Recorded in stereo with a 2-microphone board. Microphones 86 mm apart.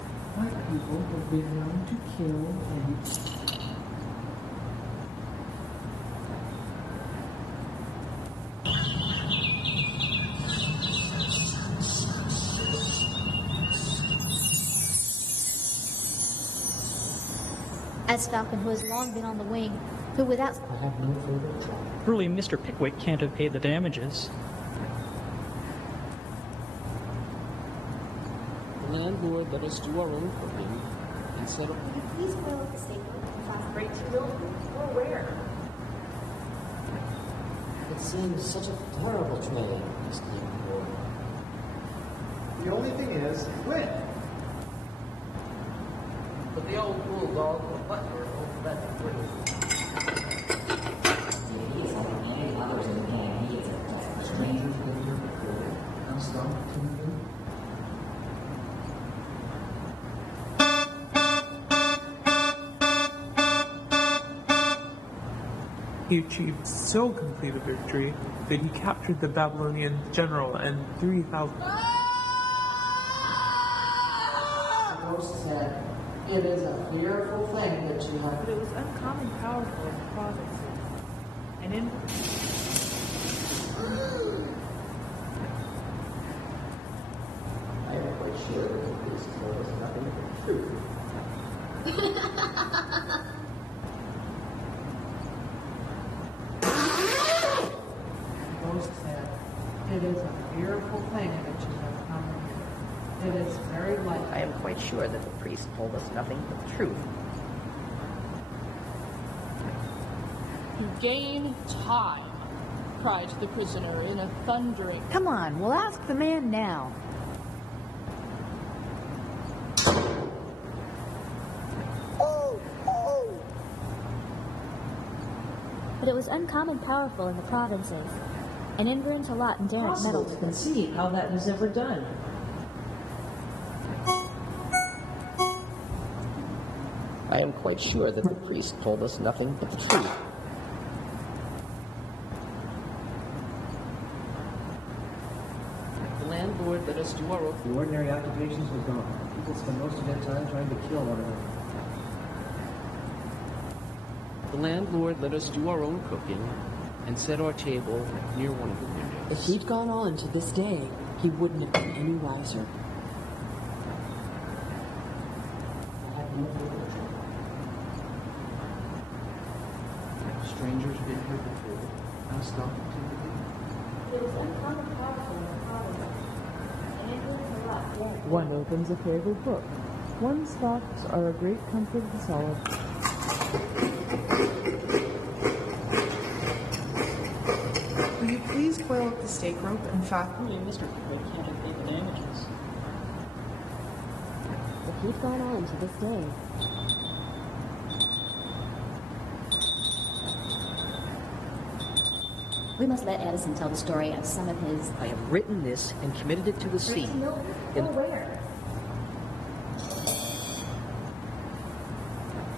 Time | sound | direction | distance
0.3 | a woman speaking | 70° left (ahead or behind) | 2 m
3.0 | keys jangling | 55° left (ahead or behind) | 5.5 m
8.7 | a bird | 65° left (ahead or behind) | 1.3 m
14.2 | a chime | 25° left (ahead or behind) | 1.9 m
18.1 | a woman speaking | 5° right (ahead or behind) | 1.1 m
20.7 | a man speaking | 65° right (ahead or behind) | 3.5 m
22.1 | a man speaking | 5° right (ahead or behind) | 0.5 m
28.8 | a woman speaking | 75° right (ahead or behind) | 0.8 m
31.8 | a woman speaking | 80° right | 4 m
33.8 | a woman speaking | 20° right (ahead or behind) | 5.5 m
37.9 | a man speaking | 60° left (ahead or behind) | 3.5 m
42.6 | a woman speaking | 40° right (ahead or behind) | 4 m
46.5 | a woman speaking | 20° right (ahead or behind) | 5 m
49.5 | cutlery clinking | 10° right (ahead or behind) | 2 m
51.5 | a man speaking | 90° right | 7.5 m
54.1 | a man speaking | 55° right (ahead or behind) | 7.5 m
60.6 | an alarm | 10° left (ahead or behind) | 1.0 m
66.1 | a woman speaking | 30° left (ahead or behind) | 1.1 m
71.6 | a shout | 70° left (ahead or behind) | 3.5 m
74.9 | a woman speaking | 85° right | 10 m
78.4 | a woman speaking | 15° left (ahead or behind) | 1.9 m
82.1 | frying | 15° right (ahead or behind) | 8 m
83.7 | breathing | 45° right (ahead or behind) | 0.9 m
87.8 | a man speaking | 80° right | 3.5 m
91.8 | laughter | 70° right (ahead or behind) | 2.5 m
96.6 | a zipper | 10° left (ahead or behind) | 1.1 m
98.5 | a woman speaking | 5° right (ahead or behind) | 7.5 m
104.3 | a man speaking | 20° left (ahead or behind) | 1.2 m
110.8 | a woman speaking | 80° right | 0.9 m
115.1 | a woman speaking | 25° left (ahead or behind) | 0.7 m
119.8 | a door slam | 55° right (ahead or behind) | 4 m
122.2 | a bird | 40° left (ahead or behind) | 0.5 m
126.0 | a woman speaking | 55° left (ahead or behind) | 0.7 m
129.6 | a woman speaking | 60° left (ahead or behind) | 2.0 m
134.1 | a ringtone | 30° left (ahead or behind) | 0.5 m
135.9 | writing | 45° right (ahead or behind) | 1.6 m
137.3 | a man speaking | 85° right | 0.7 m
139.9 | a clap | 35° left (ahead or behind) | 6 m
146.2 | a woman speaking | 15° right (ahead or behind) | 1.6 m
147.6 | a man speaking | 20° left (ahead or behind) | 2.5 m
154.5 | a woman speaking | 15° right (ahead or behind) | 0.6 m
159.3 | a woman speaking | 70° right (ahead or behind) | 1.2 m
161.7 | a piano | 15° left (ahead or behind) | 0.7 m
166.0 | a man speaking | 85° right | 5 m
170.4 | a man speaking | 10° right (ahead or behind) | 3.5 m
174.1 | a woman speaking | 90° left | 5 m
178.2 | a woman speaking | 35° right (ahead or behind) | 0.5 m
182.7 | chewing | 35° right (ahead or behind) | 3.5 m
188.2 | a woman speaking | 5° right (ahead or behind) | 2 m
190.4 | a man speaking | 85° left | 2.5 m
194.9 | a woman speaking | 50° right (ahead or behind) | 0.6 m
196.6 | a bell | 20° left (ahead or behind) | 4.5 m
202.8 | a woman speaking | centre (ahead or behind) | 2 m
205.0 | a man speaking | 15° left (ahead or behind) | 0.6 m
206.9 | a woman speaking | 65° right (ahead or behind) | 3 m
209.8 | tapping | 65° left (ahead or behind) | 5 m